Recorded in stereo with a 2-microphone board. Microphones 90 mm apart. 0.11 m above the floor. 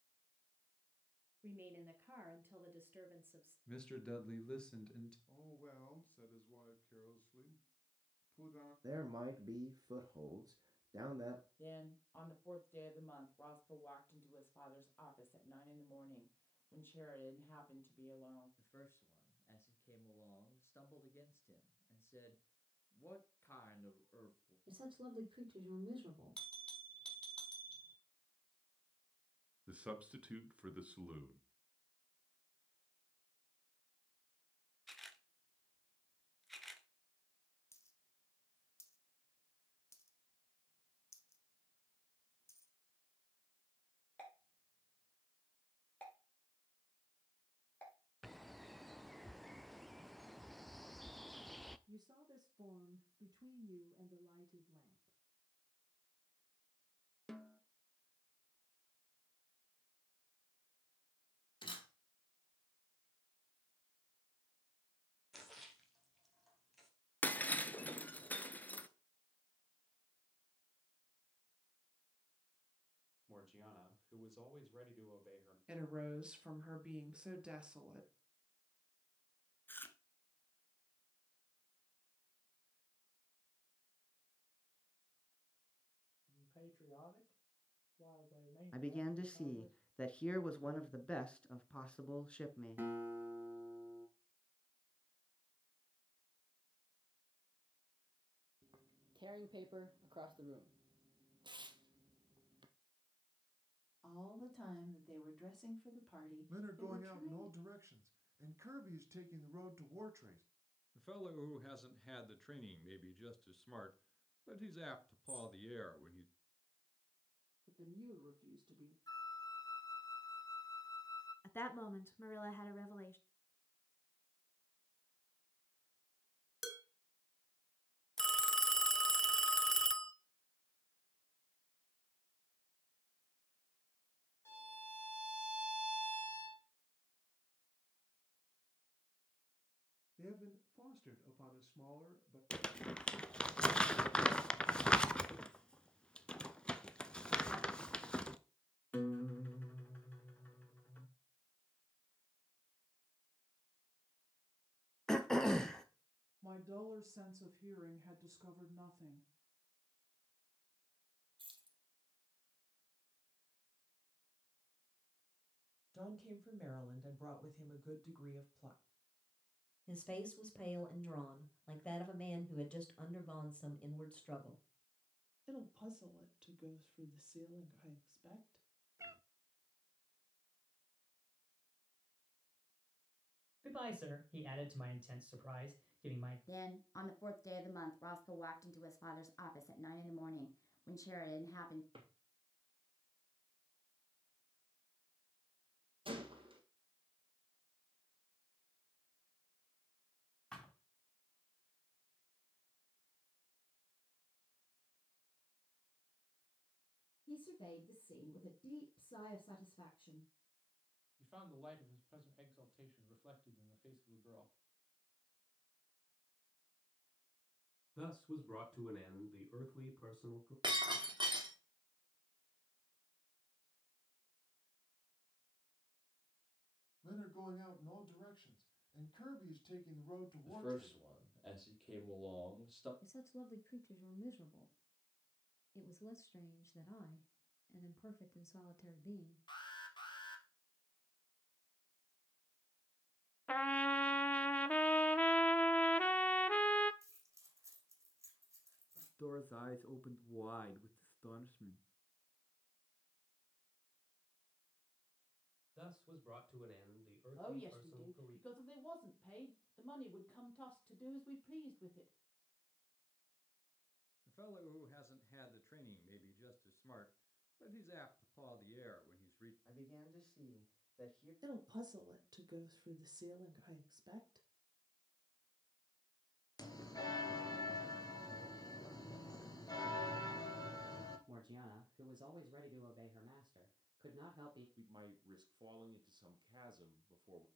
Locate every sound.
1.4 s a woman speaking: 20° right (ahead or behind), 2.5 m
3.7 s a man speaking: 10° left (ahead or behind), 2.5 m
5.3 s a man speaking: 20° left (ahead or behind), 2.5 m
8.8 s a man speaking: 45° right (ahead or behind), 1.4 m
11.6 s a woman speaking: 25° left (ahead or behind), 3 m
18.6 s a man speaking: 25° left (ahead or behind), 2 m
24.7 s a woman speaking: 70° right (ahead or behind), 4 m
26.4 s a bell: 10° left (ahead or behind), 5.5 m
29.7 s a man speaking: 15° right (ahead or behind), 1.4 m
34.9 s a camera shutter: centre (ahead or behind), 1.1 m
37.7 s a dropped coin: 30° left (ahead or behind), 1.3 m
44.2 s a pop: 15° left (ahead or behind), 3.5 m
48.2 s a bird: centre (ahead or behind), 0.5 m
51.9 s a woman speaking: 45° right (ahead or behind), 2.5 m
57.3 s a snare drum: 5° left (ahead or behind), 0.8 m
61.6 s a camera shutter: 60° left (ahead or behind), 3.5 m
65.3 s a splash: centre (ahead or behind), 3 m
67.2 s breaking glass: 20° left (ahead or behind), 0.7 m
73.3 s a man speaking: centre (ahead or behind), 3 m
75.7 s a woman speaking: 10° right (ahead or behind), 2 m
79.7 s chewing: 25° left (ahead or behind), 1.0 m
86.3 s a man speaking: 40° left (ahead or behind), 4 m
88.7 s a man speaking: 15° left (ahead or behind), 1.1 m
92.8 s a guitar: 20° right (ahead or behind), 1.9 m
98.6 s tearing paper: 60° right (ahead or behind), 1.0 m
104.0 s a woman speaking: 5° left (ahead or behind), 4.5 m
106.5 s a man speaking: 30° right (ahead or behind), 2.0 m
111.0 s a man speaking: 5° left (ahead or behind), 1.1 m
115.3 s a bird: 70° right (ahead or behind), 3.5 m
117.7 s a woman speaking: 60° right (ahead or behind), 3 m
119.1 s a flute: 45° left (ahead or behind), 1.1 m
121.4 s a woman speaking: 25° left (ahead or behind), 1.2 m
126.6 s dishes clattering: 5° right (ahead or behind), 3.5 m
128.2 s a phone ringing: 5° left (ahead or behind), 0.8 m
134.4 s a violin: 25° left (ahead or behind), 5 m
140.2 s a man speaking: 5° left (ahead or behind), 1.9 m
142.5 s crumpling: 10° left (ahead or behind), 0.6 m
148.9 s a guitar: 20° left (ahead or behind), 1.7 m
155.1 s throat clearing: 5° left (ahead or behind), 1.2 m
156.4 s a woman speaking: 35° right (ahead or behind), 2 m
161.4 s keys jangling: 70° right (ahead or behind), 2.5 m
165.9 s a woman speaking: centre (ahead or behind), 4.5 m
169.9 s a woman speaking: 10° left (ahead or behind), 3 m
175.5 s a woman speaking: 10° right (ahead or behind), 3 m
179.0 s a cat meowing: 35° right (ahead or behind), 0.5 m
183.6 s a man speaking: 10° right (ahead or behind), 4 m
186.5 s a woman speaking: 35° left (ahead or behind), 1.5 m
191.9 s a drawer: 70° right (ahead or behind), 3 m
196.1 s a gunshot: 70° right (ahead or behind), 3 m
200.5 s a thud: 10° left (ahead or behind), 5.5 m
207.3 s a woman speaking: 75° left (ahead or behind), 4.5 m
211.2 s a man speaking: 5° right (ahead or behind), 4 m
218.0 s a man speaking: 5° left (ahead or behind), 5 m
220.6 s breaking glass: 60° right (ahead or behind), 3 m
227.0 s a man speaking: 60° left (ahead or behind), 5 m
230.5 s a man speaking: centre (ahead or behind), 4 m
233.0 s a woman speaking: 30° left (ahead or behind), 2 m
239.5 s an alarm: 60° left (ahead or behind), 2 m
243.5 s a trumpet: 15° left (ahead or behind), 0.5 m
247.0 s keys jangling: 30° right (ahead or behind), 3.5 m
249.2 s a man speaking: 20° left (ahead or behind), 1.1 m
255.8 s a man speaking: 10° right (ahead or behind), 4 m
257.4 s a woman speaking: 15° left (ahead or behind), 4 m
264.3 s a man speaking: 30° left (ahead or behind), 1.4 m
269.6 s a man speaking: 10° left (ahead or behind), 5.5 m
271.4 s a woman speaking: 50° right (ahead or behind), 2.5 m
276.6 s a bell: 45° left (ahead or behind), 2 m
281.3 s a man speaking: 55° right (ahead or behind), 2 m
284.8 s a man speaking: 55° right (ahead or behind), 2.0 m